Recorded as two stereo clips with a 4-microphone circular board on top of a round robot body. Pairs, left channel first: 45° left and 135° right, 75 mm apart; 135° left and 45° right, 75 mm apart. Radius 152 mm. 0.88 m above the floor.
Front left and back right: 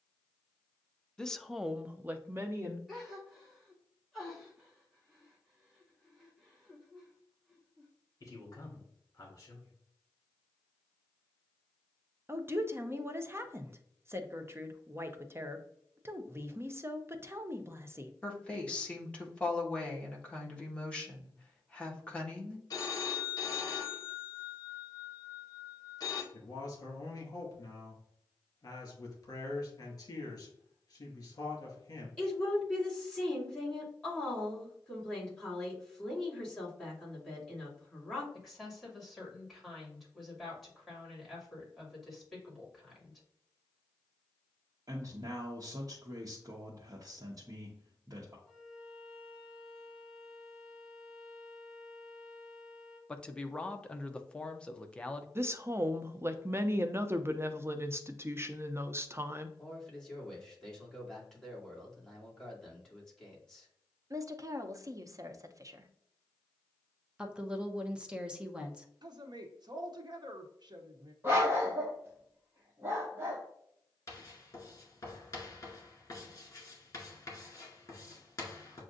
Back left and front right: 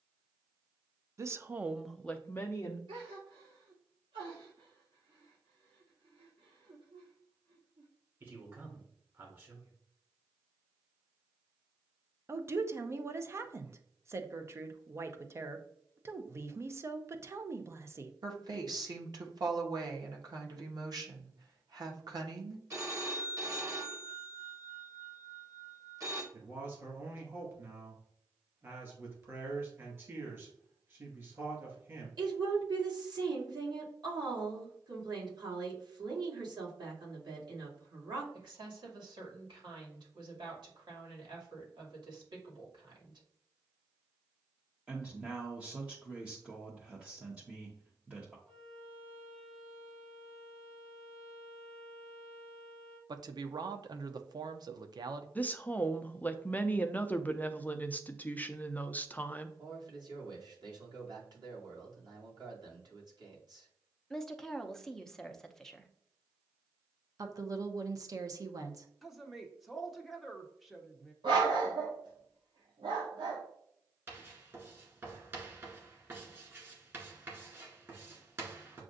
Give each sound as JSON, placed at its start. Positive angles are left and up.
{"t": 1.2, "sound": "a woman speaking", "azimuth_deg": -30, "distance_m": 0.7}
{"t": 2.9, "sound": "a gasp", "azimuth_deg": -45, "distance_m": 0.6}
{"t": 8.2, "sound": "a man speaking", "azimuth_deg": 0, "distance_m": 2.5}
{"t": 12.3, "sound": "a woman speaking", "azimuth_deg": -90, "distance_m": 0.8}
{"t": 18.2, "sound": "a woman speaking", "azimuth_deg": -25, "distance_m": 1.4}
{"t": 22.7, "sound": "a phone ringing", "azimuth_deg": 5, "distance_m": 1.1}
{"t": 26.3, "sound": "a man speaking", "azimuth_deg": 10, "distance_m": 1.9}
{"t": 32.2, "sound": "a woman speaking", "azimuth_deg": -30, "distance_m": 2.5}
{"t": 38.3, "sound": "a woman speaking", "azimuth_deg": -45, "distance_m": 2.5}
{"t": 44.9, "sound": "a woman speaking", "azimuth_deg": -120, "distance_m": 1.1}
{"t": 48.5, "sound": "a violin", "azimuth_deg": -40, "distance_m": 2.0}
{"t": 53.1, "sound": "a man speaking", "azimuth_deg": -30, "distance_m": 0.7}
{"t": 55.4, "sound": "a woman speaking", "azimuth_deg": -170, "distance_m": 0.6}
{"t": 59.6, "sound": "a man speaking", "azimuth_deg": -35, "distance_m": 2.0}
{"t": 64.1, "sound": "a woman speaking", "azimuth_deg": -145, "distance_m": 0.8}
{"t": 67.2, "sound": "a woman speaking", "azimuth_deg": -60, "distance_m": 0.9}
{"t": 69.0, "sound": "a woman speaking", "azimuth_deg": -135, "distance_m": 0.9}
{"t": 71.2, "sound": "a dog barking", "azimuth_deg": -70, "distance_m": 0.9}
{"t": 74.1, "sound": "writing", "azimuth_deg": 5, "distance_m": 1.9}